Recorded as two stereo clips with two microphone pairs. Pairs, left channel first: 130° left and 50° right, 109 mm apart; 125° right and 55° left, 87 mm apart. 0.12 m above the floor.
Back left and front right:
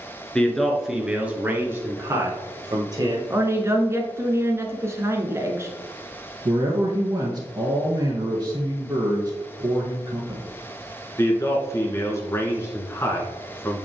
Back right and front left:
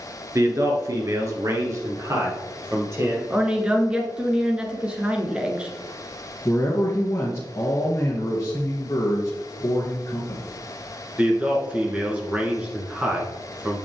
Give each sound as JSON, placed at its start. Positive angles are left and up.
{"t": 0.3, "sound": "a man speaking", "azimuth_deg": 55, "distance_m": 1.4}
{"t": 3.3, "sound": "a woman speaking", "azimuth_deg": -10, "distance_m": 1.2}
{"t": 6.5, "sound": "a man speaking", "azimuth_deg": -80, "distance_m": 1.5}
{"t": 11.2, "sound": "a man speaking", "azimuth_deg": 105, "distance_m": 1.6}